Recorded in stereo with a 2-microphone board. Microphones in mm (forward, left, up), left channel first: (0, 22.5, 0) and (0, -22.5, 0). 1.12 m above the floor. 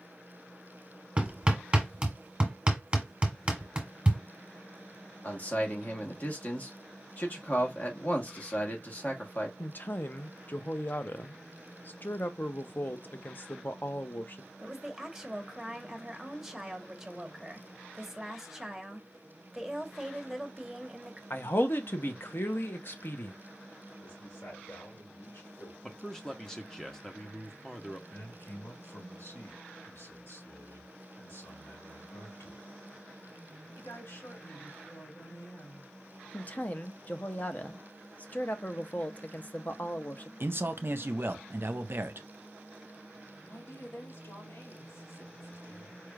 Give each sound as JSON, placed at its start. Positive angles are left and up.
{"t": 1.2, "sound": "hammering", "side_deg": -15, "distance_m": 1.4}
{"t": 5.2, "sound": "a man speaking", "side_deg": 40, "distance_m": 1.2}
{"t": 9.6, "sound": "a woman speaking", "side_deg": 45, "distance_m": 0.6}
{"t": 14.6, "sound": "a woman speaking", "side_deg": -10, "distance_m": 1.0}
{"t": 21.3, "sound": "a man speaking", "side_deg": 55, "distance_m": 0.7}
{"t": 24.0, "sound": "a man speaking", "side_deg": 60, "distance_m": 2.0}
{"t": 25.8, "sound": "a man speaking", "side_deg": 10, "distance_m": 0.6}
{"t": 28.1, "sound": "a man speaking", "side_deg": 65, "distance_m": 3.0}
{"t": 33.8, "sound": "a woman speaking", "side_deg": 60, "distance_m": 2.5}
{"t": 36.3, "sound": "a woman speaking", "side_deg": 35, "distance_m": 0.6}
{"t": 40.4, "sound": "a man speaking", "side_deg": -60, "distance_m": 0.6}
{"t": 43.5, "sound": "a woman speaking", "side_deg": 75, "distance_m": 2.0}